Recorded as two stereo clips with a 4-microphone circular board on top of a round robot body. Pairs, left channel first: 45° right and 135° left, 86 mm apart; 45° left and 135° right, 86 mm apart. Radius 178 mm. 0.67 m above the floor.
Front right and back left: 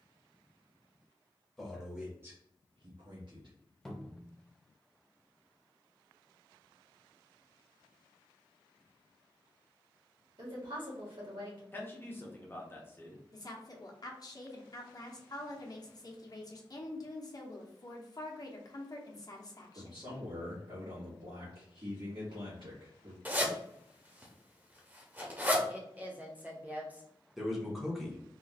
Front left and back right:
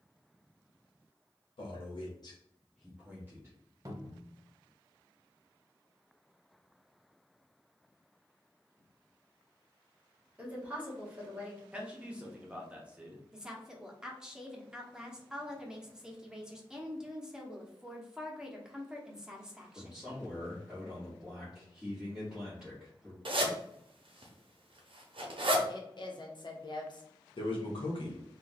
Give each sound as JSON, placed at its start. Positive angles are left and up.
{"t": 1.6, "sound": "a man speaking", "azimuth_deg": 40, "distance_m": 1.3}
{"t": 3.9, "sound": "a cupboard door", "azimuth_deg": -130, "distance_m": 1.0}
{"t": 10.4, "sound": "a woman speaking", "azimuth_deg": 150, "distance_m": 1.9}
{"t": 11.7, "sound": "a man speaking", "azimuth_deg": -70, "distance_m": 1.2}
{"t": 13.3, "sound": "a woman speaking", "azimuth_deg": -55, "distance_m": 1.1}
{"t": 19.8, "sound": "a man speaking", "azimuth_deg": 135, "distance_m": 1.8}
{"t": 23.2, "sound": "a zipper", "azimuth_deg": -155, "distance_m": 0.8}
{"t": 25.7, "sound": "a woman speaking", "azimuth_deg": 65, "distance_m": 1.2}
{"t": 27.4, "sound": "a man speaking", "azimuth_deg": 45, "distance_m": 1.1}